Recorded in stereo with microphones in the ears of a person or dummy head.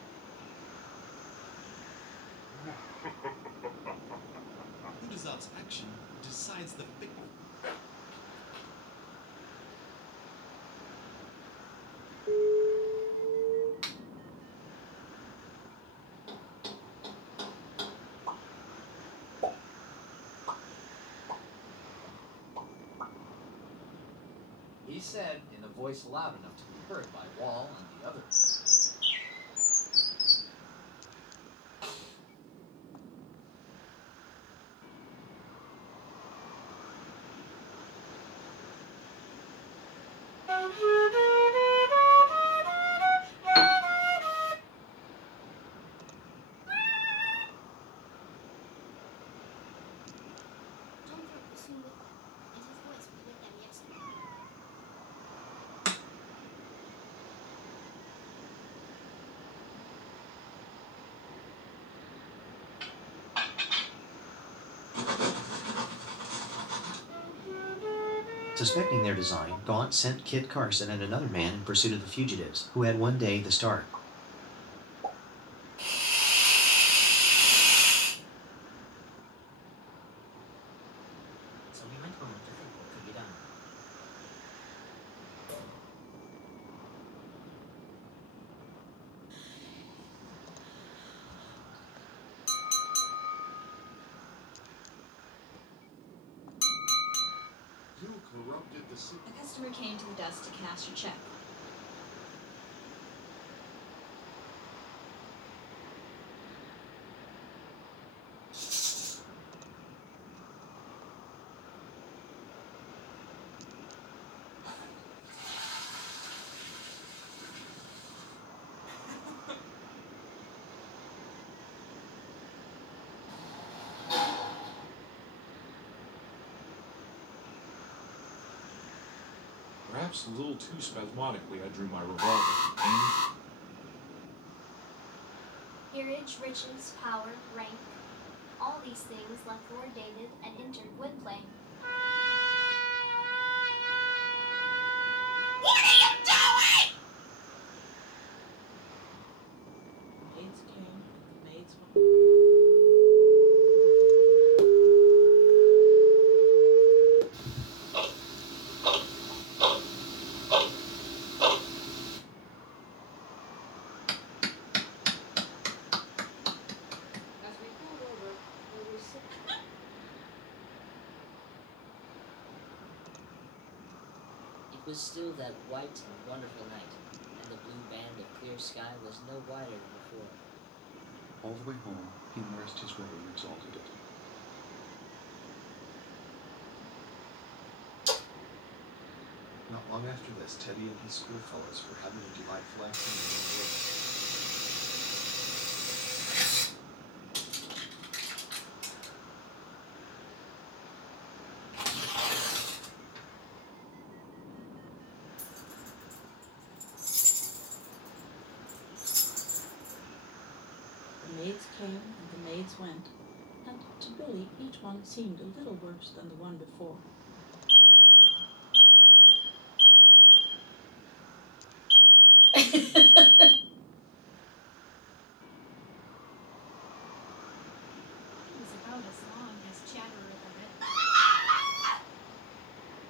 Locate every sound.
2.5 s laughter: 10° left (ahead or behind), 0.6 m
5.0 s a man speaking: 35° left (ahead or behind), 0.6 m
7.2 s a zipper: 50° left (ahead or behind), 0.6 m
12.3 s an alarm: 25° right (ahead or behind), 1.0 m
13.8 s a finger snap: 30° right (ahead or behind), 0.7 m
16.3 s a thud: 20° right (ahead or behind), 0.7 m
18.3 s a pop: 40° right (ahead or behind), 1.4 m
24.9 s a man speaking: 25° right (ahead or behind), 1.4 m
28.3 s a bird: 75° left (ahead or behind), 1.1 m
31.8 s a snare drum: 25° right (ahead or behind), 0.5 m
40.5 s a flute: 5° right (ahead or behind), 0.5 m
43.5 s a piano: 45° left (ahead or behind), 0.6 m
46.7 s singing: 60° right (ahead or behind), 1.9 m
51.1 s a woman speaking: 65° left (ahead or behind), 0.8 m
53.9 s a cat meowing: 25° right (ahead or behind), 1.5 m
55.9 s chopping: 80° right, 1.1 m
62.8 s dishes clattering: 15° right (ahead or behind), 1.9 m
64.9 s writing: 45° right (ahead or behind), 1.4 m
67.1 s a flute: 50° right (ahead or behind), 1.1 m
68.6 s a man speaking: centre (ahead or behind), 0.8 m
73.9 s a pop: 35° right (ahead or behind), 1.2 m
75.8 s a hiss: 10° right (ahead or behind), 1.2 m
81.7 s a man speaking: 35° right (ahead or behind), 1.6 m
85.5 s a pop: 50° right (ahead or behind), 1.9 m
89.3 s whispering: 50° right (ahead or behind), 0.7 m
92.5 s a clink: 75° left (ahead or behind), 1.0 m
98.0 s a man speaking: 55° right (ahead or behind), 1.3 m
99.2 s a woman speaking: 20° right (ahead or behind), 1.6 m
108.5 s a rattle: 50° right (ahead or behind), 1.5 m
114.6 s a toilet flushing: 45° right (ahead or behind), 1.4 m
118.9 s laughter: 60° right (ahead or behind), 1.1 m
123.3 s a sliding door: 15° left (ahead or behind), 1.0 m
129.9 s a man speaking: 40° right (ahead or behind), 1.0 m
132.2 s an alarm: 50° right (ahead or behind), 2 m
135.9 s a woman speaking: 15° right (ahead or behind), 1.4 m
141.8 s a trumpet: 55° right (ahead or behind), 0.8 m
145.6 s a shout: 15° right (ahead or behind), 1.8 m
150.2 s a woman speaking: 70° right (ahead or behind), 1.0 m
152.0 s an alarm: 55° right (ahead or behind), 0.7 m
157.3 s ticking: 25° right (ahead or behind), 0.6 m
164.1 s a clap: 50° right (ahead or behind), 0.8 m
167.4 s a woman speaking: 35° right (ahead or behind), 1.6 m
169.3 s a giggle: 55° right (ahead or behind), 1.6 m
174.7 s a man speaking: 30° right (ahead or behind), 0.7 m
181.4 s a man speaking: 10° right (ahead or behind), 0.6 m
188.1 s a splash: 65° right (ahead or behind), 1.3 m
189.7 s a man speaking: 60° right (ahead or behind), 1.1 m
192.9 s a buzzer: 10° left (ahead or behind), 1.1 m
197.3 s crushing: 45° right (ahead or behind), 1.9 m
201.7 s tearing paper: 20° right (ahead or behind), 0.9 m
205.4 s keys jangling: 60° right (ahead or behind), 1.5 m
211.2 s a woman speaking: 20° left (ahead or behind), 0.9 m
217.7 s a fire alarm: 5° right (ahead or behind), 1.1 m
222.5 s a giggle: 20° right (ahead or behind), 1.8 m
228.4 s a woman speaking: 35° left (ahead or behind), 1.0 m
230.8 s a scream: 65° right (ahead or behind), 1.2 m